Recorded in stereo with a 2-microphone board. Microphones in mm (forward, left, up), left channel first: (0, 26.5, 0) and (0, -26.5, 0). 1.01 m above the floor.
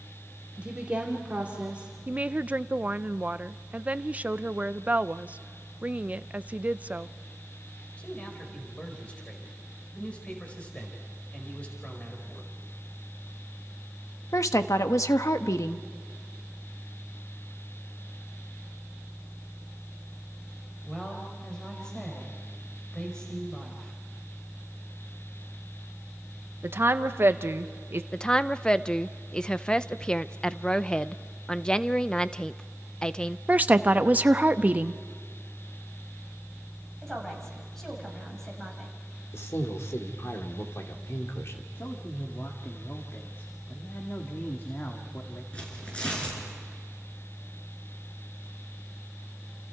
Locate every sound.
0.6 s a woman speaking: 25° right (ahead or behind), 2.5 m
2.1 s a woman speaking: 25° right (ahead or behind), 0.5 m
8.0 s a man speaking: 20° left (ahead or behind), 5 m
14.3 s a woman speaking: 80° left, 1.1 m
20.9 s a woman speaking: 15° left (ahead or behind), 4 m
26.6 s a woman speaking: 45° right (ahead or behind), 1.1 m
28.1 s a woman speaking: 15° left (ahead or behind), 0.6 m
33.5 s a woman speaking: 30° right (ahead or behind), 0.8 m
37.0 s a woman speaking: 10° left (ahead or behind), 6 m
39.3 s a man speaking: 55° left (ahead or behind), 2.5 m
41.8 s a man speaking: 45° left (ahead or behind), 2 m
45.5 s tearing paper: 20° left (ahead or behind), 7 m